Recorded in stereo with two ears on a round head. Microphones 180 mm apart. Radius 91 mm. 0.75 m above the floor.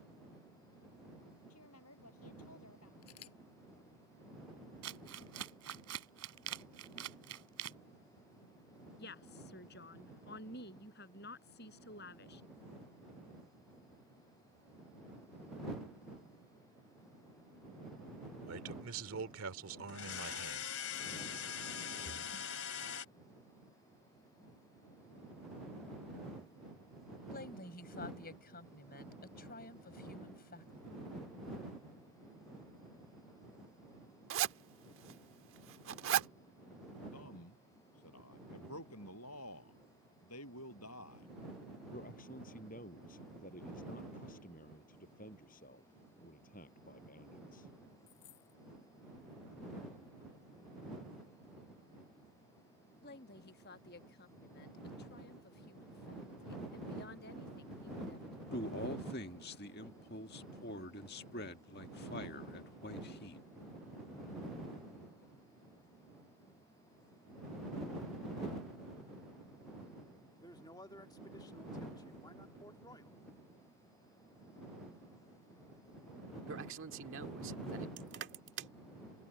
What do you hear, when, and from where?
1.5 s a woman speaking: 75° left (ahead or behind)
3.0 s a camera shutter: 80° left
4.8 s crumpling: 85° right
9.0 s a woman speaking: 50° left (ahead or behind)
18.5 s a man speaking: 75° right (ahead or behind)
19.9 s a blender: 70° left (ahead or behind)
22.1 s a splash: 60° left (ahead or behind)
27.3 s a woman speaking: 50° left (ahead or behind)
34.3 s a zipper: 75° right (ahead or behind)
37.1 s a man speaking: 80° left
41.9 s a man speaking: 40° left (ahead or behind)
48.1 s a dropped coin: 60° left (ahead or behind)
53.0 s a woman speaking: 50° left (ahead or behind)
58.5 s a man speaking: 50° left (ahead or behind)
70.3 s a man speaking: 20° left (ahead or behind)
76.5 s a man speaking: 70° right (ahead or behind)
78.0 s crushing: 65° right (ahead or behind)